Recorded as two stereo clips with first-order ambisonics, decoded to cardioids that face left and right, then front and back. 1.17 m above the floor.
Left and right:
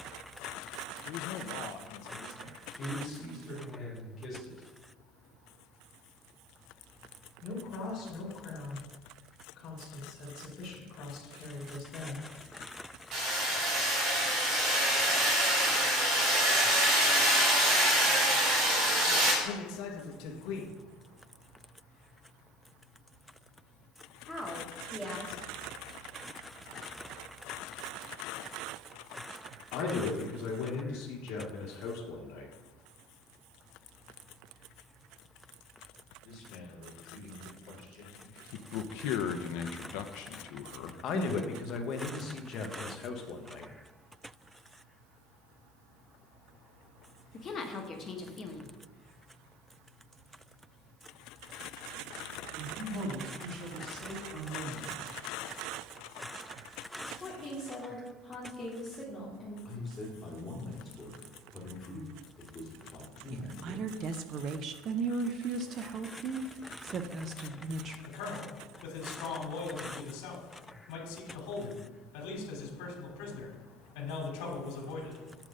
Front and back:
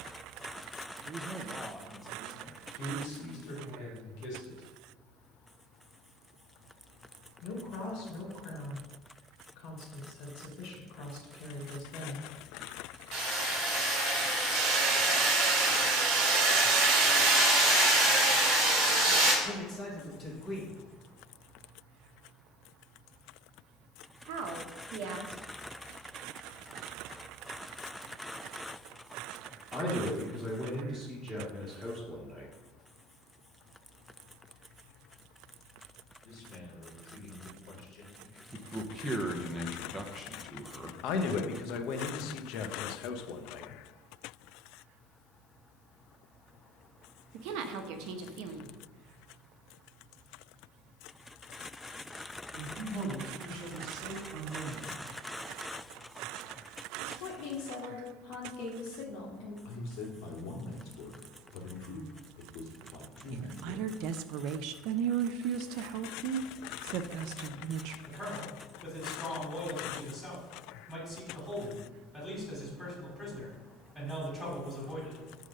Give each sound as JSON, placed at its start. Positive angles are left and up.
{"t": 1.1, "sound": "a man speaking", "azimuth_deg": 120, "distance_m": 0.5}
{"t": 2.7, "sound": "a man speaking", "azimuth_deg": 25, "distance_m": 3.0}
{"t": 7.4, "sound": "a woman speaking", "azimuth_deg": 30, "distance_m": 3.5}
{"t": 13.1, "sound": "hammering", "azimuth_deg": -130, "distance_m": 4.0}
{"t": 19.4, "sound": "a man speaking", "azimuth_deg": 75, "distance_m": 1.7}
{"t": 24.2, "sound": "a woman speaking", "azimuth_deg": 180, "distance_m": 1.1}
{"t": 29.7, "sound": "a man speaking", "azimuth_deg": 80, "distance_m": 2.5}
{"t": 36.2, "sound": "a man speaking", "azimuth_deg": 45, "distance_m": 3.0}
{"t": 38.5, "sound": "a man speaking", "azimuth_deg": 100, "distance_m": 0.9}
{"t": 41.0, "sound": "a man speaking", "azimuth_deg": 40, "distance_m": 1.0}
{"t": 47.3, "sound": "a woman speaking", "azimuth_deg": 155, "distance_m": 1.0}
{"t": 52.5, "sound": "a man speaking", "azimuth_deg": -125, "distance_m": 2.0}
{"t": 57.0, "sound": "a woman speaking", "azimuth_deg": 15, "distance_m": 2.5}
{"t": 59.6, "sound": "a man speaking", "azimuth_deg": 20, "distance_m": 2.5}
{"t": 63.3, "sound": "a woman speaking", "azimuth_deg": -145, "distance_m": 0.6}
{"t": 64.8, "sound": "a woman speaking", "azimuth_deg": -150, "distance_m": 0.5}
{"t": 68.0, "sound": "a man speaking", "azimuth_deg": 90, "distance_m": 3.0}